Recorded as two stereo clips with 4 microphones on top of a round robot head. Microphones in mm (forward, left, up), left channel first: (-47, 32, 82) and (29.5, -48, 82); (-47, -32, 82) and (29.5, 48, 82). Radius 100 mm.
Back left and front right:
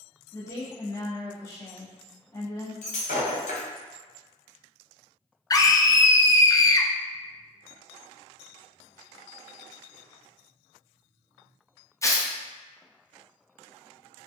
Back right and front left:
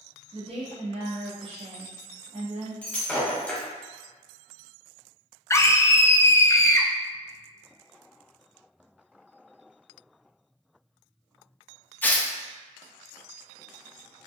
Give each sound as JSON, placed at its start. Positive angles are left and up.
{"t": 0.3, "sound": "a woman speaking", "azimuth_deg": 70, "distance_m": 1.3}
{"t": 2.8, "sound": "breaking glass", "azimuth_deg": 145, "distance_m": 1.0}
{"t": 5.5, "sound": "a scream", "azimuth_deg": 170, "distance_m": 0.6}
{"t": 12.0, "sound": "tearing paper", "azimuth_deg": 165, "distance_m": 0.7}